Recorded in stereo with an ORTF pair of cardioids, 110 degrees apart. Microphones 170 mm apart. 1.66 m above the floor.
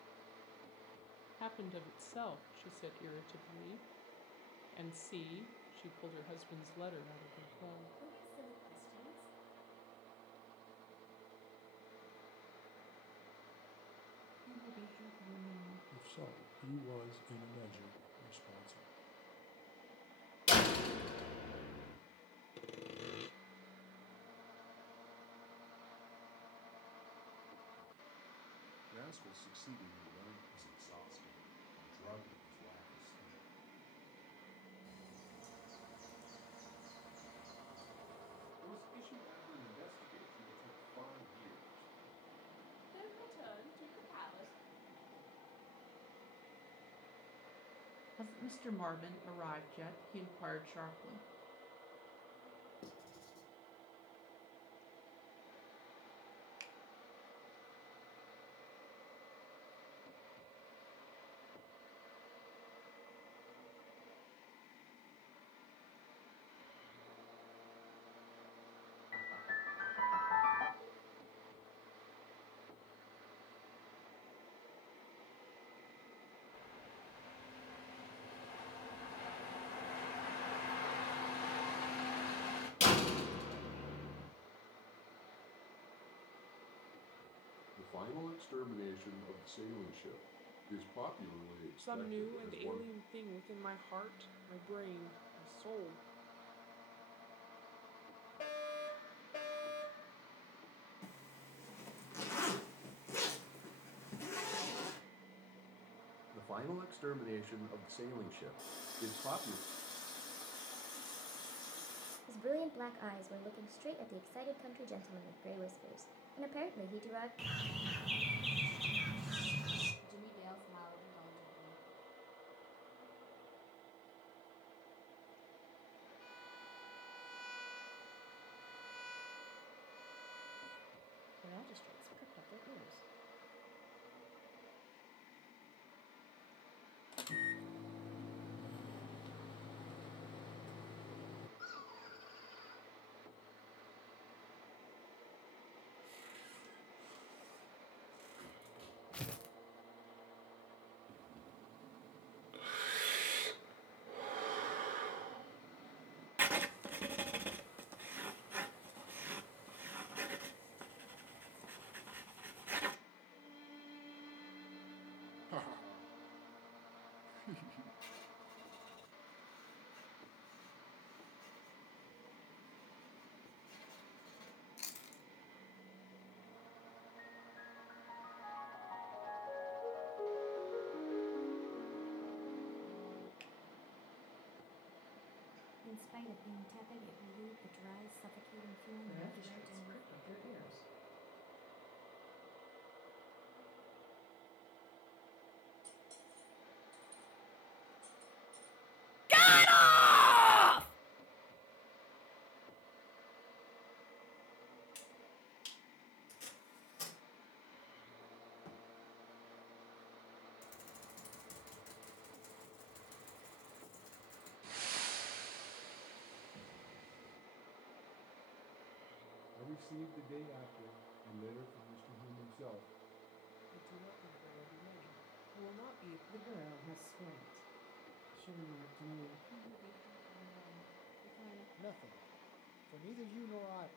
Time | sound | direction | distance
1.4 | a woman speaking | 35° left | 1.0 m
8.0 | a woman speaking | 15° left | 2.5 m
14.5 | a woman speaking | 35° right | 2.5 m
15.9 | a man speaking | 30° left | 1.2 m
20.5 | a door slam | 35° left | 4 m
22.6 | sawing | 40° left | 0.5 m
28.9 | a man speaking | 25° right | 1.4 m
30.5 | a man speaking | 25° left | 3.5 m
34.9 | a bird | 60° right | 1.6 m
38.6 | a man speaking | 15° right | 2.5 m
42.9 | a woman speaking | 25° left | 2.5 m
48.2 | a woman speaking | 10° left | 1.8 m
52.8 | writing | 65° left | 1.5 m
56.6 | a finger snap | 20° right | 1.0 m
69.1 | a piano | 40° left | 2.5 m
70.8 | a cowbell | 20° right | 2.5 m
76.5 | a bird | 65° left | 3 m
82.8 | a door slam | 40° left | 2.5 m
87.8 | a man speaking | 30° left | 2 m
91.8 | a woman speaking | 35° right | 0.8 m
98.4 | a fire alarm | 55° left | 3 m
101.0 | a zipper | 15° left | 1.4 m
106.3 | a man speaking | 10° right | 1.5 m
108.6 | a running tap | 25° left | 1.9 m
112.3 | a woman speaking | 15° right | 1.1 m
117.4 | a bird | straight ahead | 1.9 m
120.0 | a woman speaking | 25° left | 2 m
126.2 | a violin | 5° left | 2.5 m
131.4 | a woman speaking | 30° right | 1.0 m
137.1 | a microwave | 30° left | 0.6 m
141.6 | laughter | 35° left | 4 m
146.0 | a cupboard door | 35° right | 1.6 m
149.1 | tearing paper | 5° left | 0.9 m
151.1 | breathing | 50° right | 1.0 m
156.4 | writing | 10° right | 0.5 m
163.3 | a violin | 30° left | 3.5 m
165.5 | laughter | 50° right | 0.6 m
168.0 | writing | 25° left | 2 m
174.8 | chewing | 45° left | 1.1 m
177.2 | a piano | 20° left | 1.1 m
183.4 | a finger snap | 5° right | 0.9 m
185.8 | a woman speaking | 10° right | 1.2 m
189.1 | a woman speaking | 50° left | 2.5 m
195.8 | cutlery clinking | 20° right | 3 m
199.3 | a shout | 10° left | 0.5 m
204.9 | a finger snap | 50° left | 3.5 m
206.3 | tape being pulled | 45° left | 3 m
208.7 | a thud | 40° left | 3 m
210.6 | typing on a keyboard | 55° left | 2.5 m
214.6 | breathing | 60° right | 0.8 m
219.6 | a man speaking | 10° right | 1.1 m
223.7 | a woman speaking | 55° left | 1.3 m
226.3 | a woman speaking | 10° right | 1.2 m
229.5 | a woman speaking | 5° left | 2.5 m
231.8 | a man speaking | 50° left | 0.8 m